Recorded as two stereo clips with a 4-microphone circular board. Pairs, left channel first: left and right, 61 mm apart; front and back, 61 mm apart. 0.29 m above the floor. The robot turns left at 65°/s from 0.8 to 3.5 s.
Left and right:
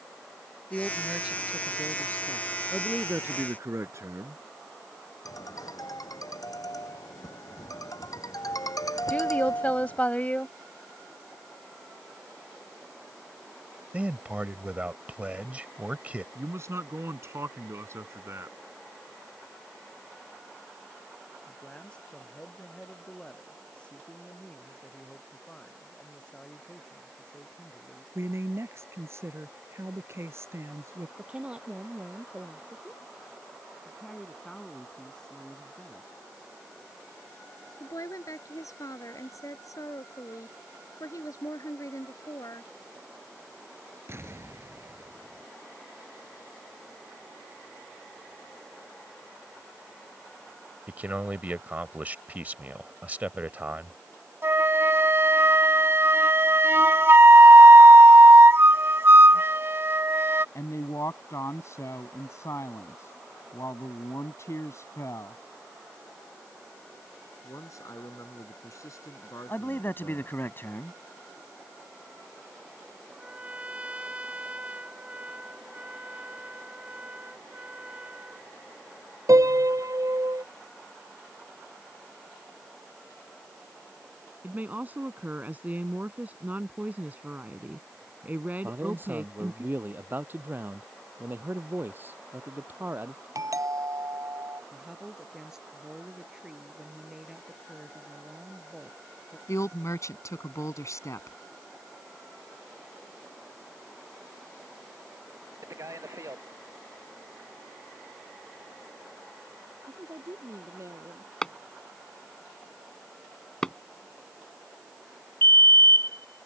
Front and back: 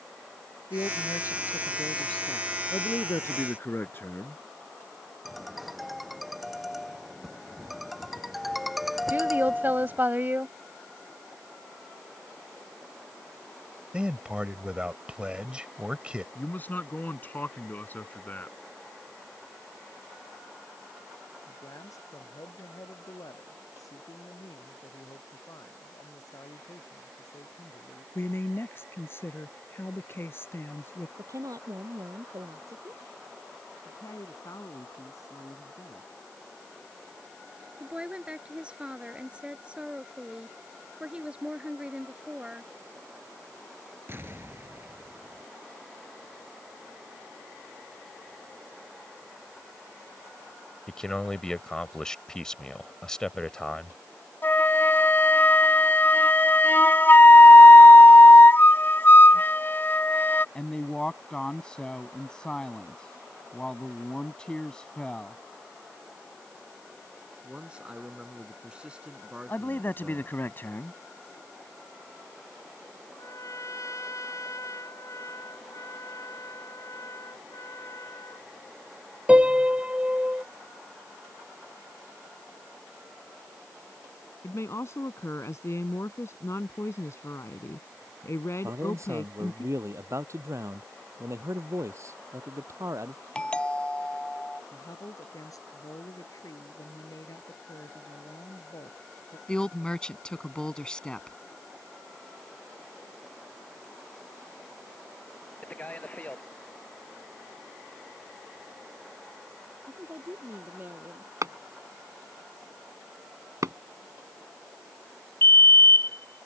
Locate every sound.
0.7 s a woman speaking: 15° left; by 2.6 s 100° right
2.7 s a man speaking: straight ahead; by 4.4 s 55° right
5.2 s a ringtone: 90° left
9.1 s a woman speaking: 140° left
13.9 s a man speaking: 130° right
16.4 s a man speaking: 55° right
21.5 s a man speaking: 20° left
28.1 s a man speaking: 50° right
31.2 s a woman speaking: 160° right
33.9 s a woman speaking: 10° left
37.8 s a woman speaking: 110° left
44.1 s an explosion: 130° right
50.9 s a man speaking: 65° right
54.4 s a flute: 50° right
60.5 s a woman speaking: 75° left
67.4 s a man speaking: 110° left
69.5 s a man speaking: 45° left
73.1 s a trumpet: 20° right
79.3 s a piano: 110° right
84.4 s a woman speaking: 30° right
88.6 s a man speaking: 145° right
93.3 s a doorbell: 75° right
94.7 s a woman speaking: 10° right
99.5 s a woman speaking: 75° left
105.6 s a man speaking: 65° right
109.9 s a woman speaking: 125° right
111.4 s a clap: 170° left
115.4 s a fire alarm: 45° left